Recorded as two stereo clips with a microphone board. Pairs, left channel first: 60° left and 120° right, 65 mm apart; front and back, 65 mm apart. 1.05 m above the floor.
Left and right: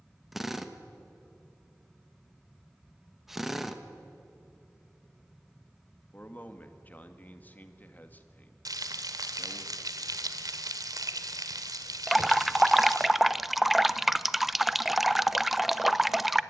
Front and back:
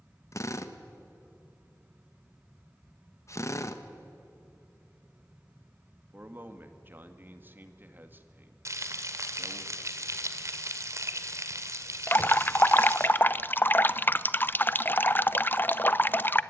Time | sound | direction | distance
0.3 | a drill | 35° right | 1.3 m
6.1 | a man speaking | 125° left | 1.8 m
8.7 | frying | 140° right | 1.7 m
12.1 | dripping | 35° right | 0.6 m